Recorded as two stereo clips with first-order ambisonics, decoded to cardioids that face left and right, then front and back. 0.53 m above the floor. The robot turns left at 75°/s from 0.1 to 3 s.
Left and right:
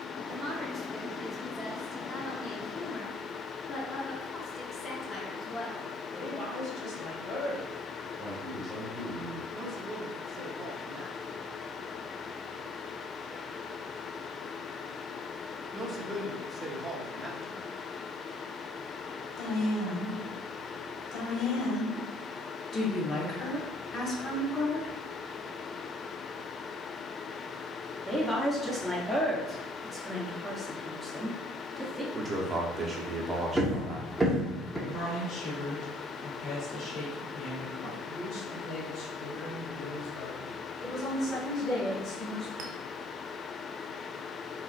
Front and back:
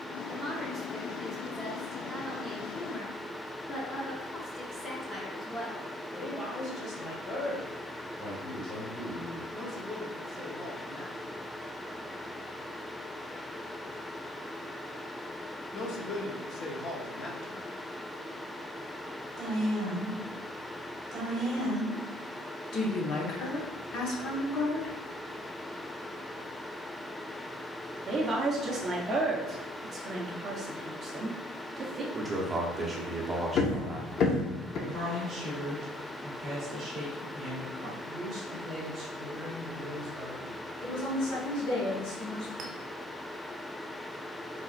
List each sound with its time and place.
0.3 s a woman speaking: 105° right, 0.8 m; by 5.9 s 50° left, 0.8 m
6.1 s a woman speaking: 55° left, 2.5 m
8.2 s a man speaking: 20° right, 1.2 m
9.5 s a man speaking: 75° right, 0.7 m
15.7 s a man speaking: 15° right, 0.8 m
19.4 s a woman speaking: 120° left, 2 m
22.7 s a woman speaking: 30° left, 1.0 m
28.1 s a woman speaking: 170° left, 0.6 m
32.1 s a man speaking: 130° right, 0.7 m
33.5 s hammering: 10° right, 0.8 m
34.9 s a woman speaking: 120° left, 1.9 m
38.0 s a man speaking: 110° left, 2 m
40.8 s a woman speaking: 25° left, 2.5 m
42.6 s a clink: 125° right, 0.6 m